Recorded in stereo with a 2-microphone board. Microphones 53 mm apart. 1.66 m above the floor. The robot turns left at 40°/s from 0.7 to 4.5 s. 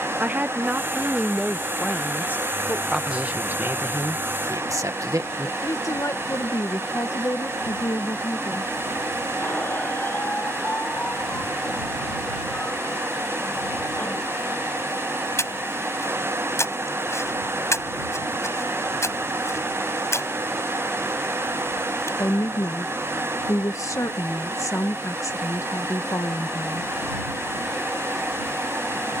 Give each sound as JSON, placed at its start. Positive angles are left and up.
{"t": 0.2, "sound": "a woman speaking", "azimuth_deg": -145}
{"t": 2.9, "sound": "a man speaking", "azimuth_deg": -15}
{"t": 5.6, "sound": "a woman speaking", "side_deg": 90}
{"t": 9.4, "sound": "a squeak", "side_deg": 35}
{"t": 15.4, "sound": "breathing", "side_deg": 60}
{"t": 22.2, "sound": "a woman speaking", "side_deg": 75}